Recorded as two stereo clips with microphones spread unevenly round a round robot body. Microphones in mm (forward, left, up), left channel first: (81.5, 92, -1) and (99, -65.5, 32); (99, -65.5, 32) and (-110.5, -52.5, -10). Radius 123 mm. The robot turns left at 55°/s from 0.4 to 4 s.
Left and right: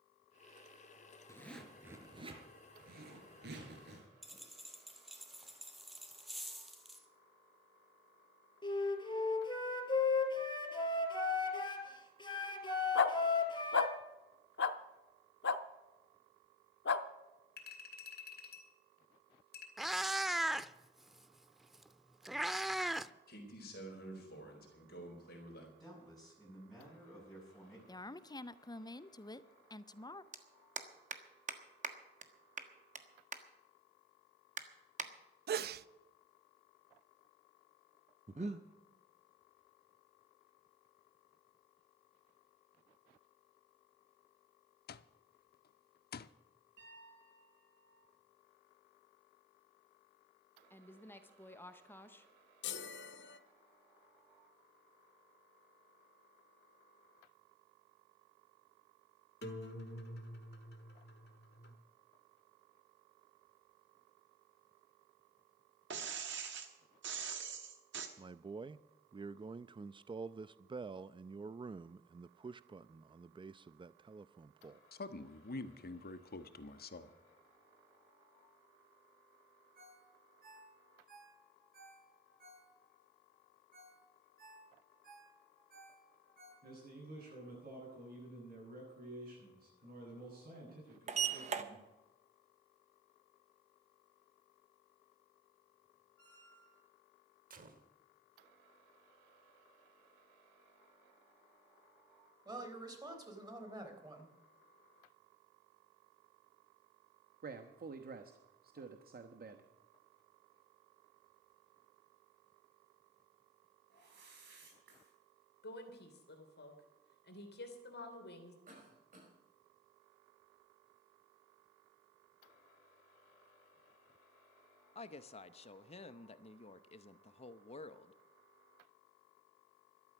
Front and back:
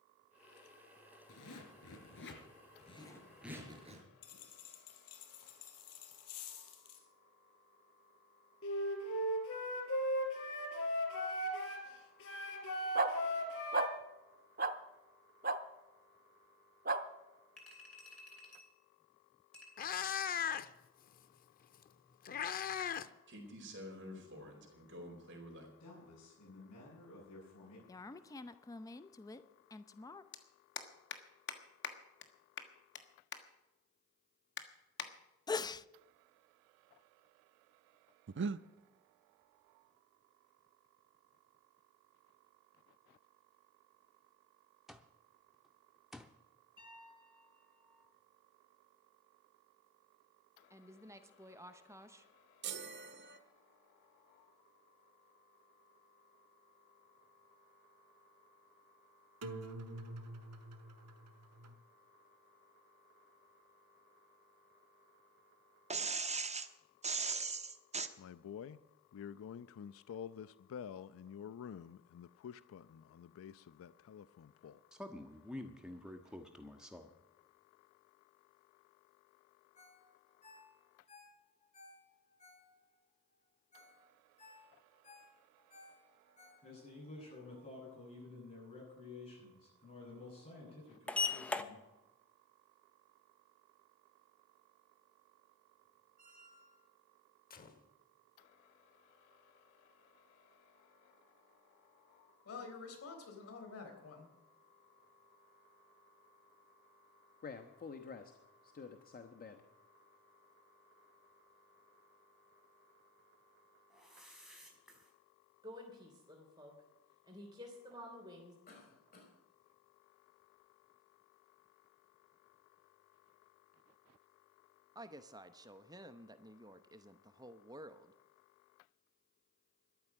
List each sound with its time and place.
1.3 s a zipper: 25° left, 3.5 m; by 4.1 s 125° right, 3.5 m
4.2 s a dropped coin: 5° left, 3.5 m
8.6 s a flute: 30° left, 3 m
12.9 s a dog barking: 115° left, 0.6 m
17.6 s a clink: 85° left, 3 m
19.8 s a cat meowing: 5° right, 0.6 m
23.3 s a man speaking: 135° left, 4.5 m
25.8 s a man speaking: 5° left, 7 m
27.9 s a woman speaking: 80° left, 0.6 m
30.3 s a clap: 40° right, 1.6 m
35.5 s a sneeze: 80° right, 0.6 m
38.3 s breathing: 145° right, 0.5 m
44.9 s an alarm clock: 80° left, 0.5 m
46.8 s a piano: 120° right, 8.5 m
50.7 s a woman speaking: 135° left, 0.9 m
52.6 s a chime: 125° left, 0.8 m
59.4 s a guitar: 145° left, 1.2 m
65.9 s breaking glass: 125° right, 1.1 m
68.2 s a man speaking: 15° right, 0.5 m
74.9 s a man speaking: 90° left, 1.1 m
79.8 s a ringtone: 60° right, 6 m
86.6 s a man speaking: 55° right, 9.5 m
91.1 s a sliding door: 100° right, 1.0 m
96.2 s a squeak: 130° right, 2.5 m
97.5 s a gunshot: 50° right, 1.6 m
102.5 s a woman speaking: 20° right, 4 m
107.4 s a man speaking: 55° right, 1.1 m
113.9 s a whoosh: 95° right, 5 m
115.6 s a woman speaking: 100° left, 3 m
118.7 s a cough: 50° right, 5.5 m
125.0 s a woman speaking: 115° left, 0.7 m